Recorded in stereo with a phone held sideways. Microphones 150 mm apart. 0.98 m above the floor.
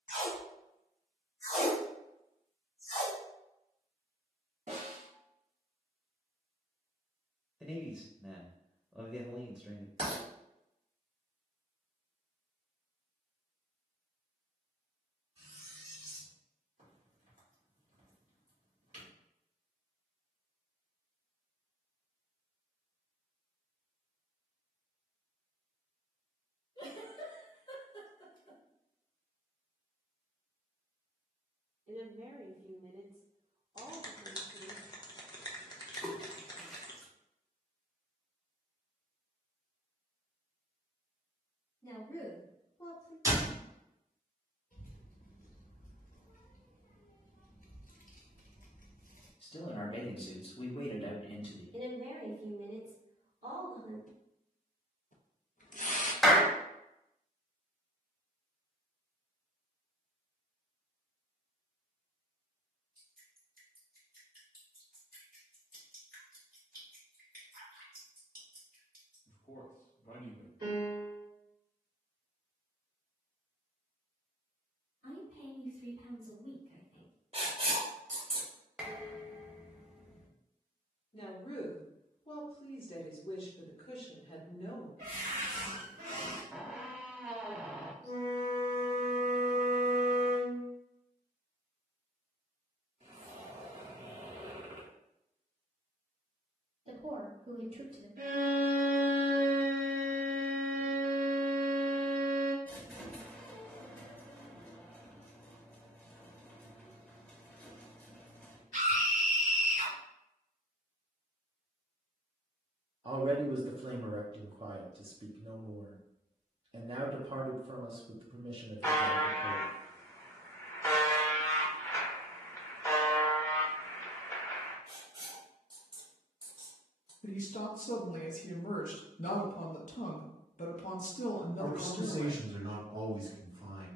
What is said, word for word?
An eighties man of Helene string. In a very few minutes, all the countries now, Ruth, well, please. Still in our bathing suits, we waded out into the... In a very few minutes, all the hunt... Of course, Monument. I'm paying you three pounds a week, I think. Now, Ruth, well pleased at his wish for the cushion, had no... The whore who had trooped to the... Already was the flame erecting quiet to speak no more, and now departed from us with the permission of the God. But he stopped suddenly as he emerged, not upon the tongue, but upon still another. Our conversations are not always confined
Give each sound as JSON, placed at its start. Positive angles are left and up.
{"t": 0.1, "sound": "tape being pulled", "side_deg": 40, "distance_m": 1.4}
{"t": 4.7, "sound": "a snare drum", "side_deg": -55, "distance_m": 1.4}
{"t": 7.6, "sound": "a man speaking", "side_deg": 0, "distance_m": 0.6}
{"t": 10.0, "sound": "writing", "side_deg": -35, "distance_m": 1.7}
{"t": 15.4, "sound": "cutlery clinking", "side_deg": -45, "distance_m": 1.6}
{"t": 16.8, "sound": "a crack", "side_deg": -55, "distance_m": 1.7}
{"t": 26.8, "sound": "a giggle", "side_deg": 30, "distance_m": 0.9}
{"t": 31.9, "sound": "a woman speaking", "side_deg": -50, "distance_m": 1.4}
{"t": 33.8, "sound": "a finger snap", "side_deg": 25, "distance_m": 0.6}
{"t": 35.9, "sound": "a splash", "side_deg": 0, "distance_m": 0.7}
{"t": 41.8, "sound": "a woman speaking", "side_deg": 25, "distance_m": 1.2}
{"t": 43.2, "sound": "a door slam", "side_deg": -20, "distance_m": 1.3}
{"t": 44.7, "sound": "a child speaking", "side_deg": 65, "distance_m": 1.0}
{"t": 49.4, "sound": "a man speaking", "side_deg": 40, "distance_m": 0.9}
{"t": 51.7, "sound": "a woman speaking", "side_deg": -40, "distance_m": 1.9}
{"t": 54.1, "sound": "a splash", "side_deg": 60, "distance_m": 0.5}
{"t": 56.2, "sound": "a clap", "side_deg": 0, "distance_m": 0.7}
{"t": 63.0, "sound": "dripping", "side_deg": -80, "distance_m": 1.4}
{"t": 69.3, "sound": "a man speaking", "side_deg": 55, "distance_m": 1.3}
{"t": 70.6, "sound": "a piano", "side_deg": -35, "distance_m": 1.7}
{"t": 75.0, "sound": "a woman speaking", "side_deg": -50, "distance_m": 2.0}
{"t": 77.3, "sound": "writing", "side_deg": -50, "distance_m": 2.0}
{"t": 78.8, "sound": "dishes clattering", "side_deg": -5, "distance_m": 0.8}
{"t": 81.1, "sound": "a woman speaking", "side_deg": 40, "distance_m": 1.0}
{"t": 85.0, "sound": "a cupboard door", "side_deg": -75, "distance_m": 1.8}
{"t": 86.5, "sound": "a squeak", "side_deg": -5, "distance_m": 0.5}
{"t": 88.0, "sound": "a flute", "side_deg": 45, "distance_m": 1.5}
{"t": 93.0, "sound": "a zipper", "side_deg": -55, "distance_m": 1.9}
{"t": 96.9, "sound": "a woman speaking", "side_deg": -40, "distance_m": 0.9}
{"t": 98.2, "sound": "a violin", "side_deg": -75, "distance_m": 0.6}
{"t": 102.7, "sound": "a squeak", "side_deg": 10, "distance_m": 0.7}
{"t": 108.7, "sound": "a scream", "side_deg": -60, "distance_m": 1.1}
{"t": 113.0, "sound": "a man speaking", "side_deg": -40, "distance_m": 0.7}
{"t": 118.8, "sound": "a buzzer", "side_deg": 20, "distance_m": 0.7}
{"t": 124.9, "sound": "writing", "side_deg": -35, "distance_m": 0.9}
{"t": 127.2, "sound": "a woman speaking", "side_deg": 55, "distance_m": 0.7}
{"t": 131.6, "sound": "a man speaking", "side_deg": -30, "distance_m": 1.3}